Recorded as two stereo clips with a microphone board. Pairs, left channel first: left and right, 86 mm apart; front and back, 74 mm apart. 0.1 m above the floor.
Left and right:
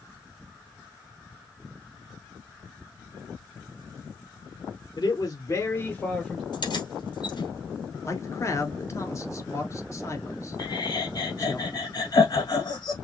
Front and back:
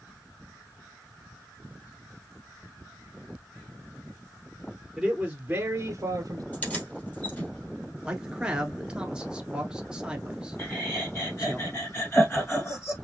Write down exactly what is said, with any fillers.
But it was very far from home. Like the crab, the Thomases walked sideways. Yawning.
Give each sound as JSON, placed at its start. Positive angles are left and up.
{"t": 5.0, "sound": "a man speaking", "azimuth_deg": 90, "distance_m": 2.0}
{"t": 6.5, "sound": "keys jangling", "azimuth_deg": 65, "distance_m": 2.5}
{"t": 8.0, "sound": "a man speaking", "azimuth_deg": 110, "distance_m": 1.6}
{"t": 10.6, "sound": "laughter", "azimuth_deg": 55, "distance_m": 3.5}